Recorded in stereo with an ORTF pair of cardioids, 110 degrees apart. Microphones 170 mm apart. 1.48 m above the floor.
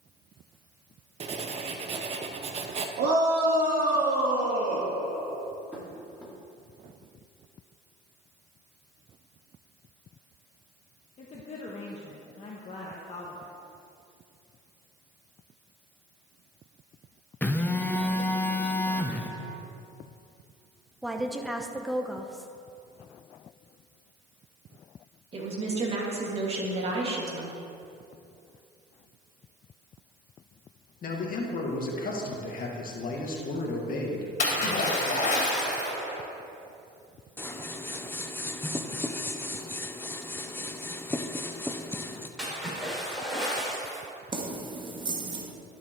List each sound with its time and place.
1.2 s writing: 35° right, 0.9 m
3.0 s a shout: 65° right, 3 m
5.7 s tapping: 10° left, 2.5 m
11.2 s a woman speaking: 40° left, 1.2 m
17.4 s a phone buzzing: 10° left, 0.8 m
21.0 s a woman speaking: straight ahead, 1.1 m
25.3 s a woman speaking: 35° right, 2.5 m
31.0 s a man speaking: 55° left, 2 m
34.4 s a splash: 45° left, 3.5 m
37.4 s scissors: 15° left, 0.7 m
42.4 s a splash: 5° right, 4 m
44.3 s keys jangling: 25° right, 1.6 m